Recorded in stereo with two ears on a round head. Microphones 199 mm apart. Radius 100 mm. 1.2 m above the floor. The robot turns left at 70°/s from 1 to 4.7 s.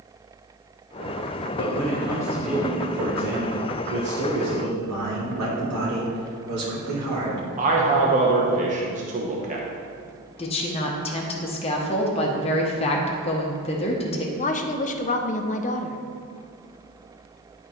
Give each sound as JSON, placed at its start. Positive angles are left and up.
{"t": 1.6, "sound": "a man speaking", "azimuth_deg": 60, "distance_m": 1.1}
{"t": 4.8, "sound": "a man speaking", "side_deg": -85, "distance_m": 3.0}
{"t": 7.6, "sound": "a man speaking", "side_deg": -35, "distance_m": 1.0}
{"t": 10.4, "sound": "a woman speaking", "side_deg": 25, "distance_m": 0.9}
{"t": 14.4, "sound": "a woman speaking", "side_deg": 35, "distance_m": 0.6}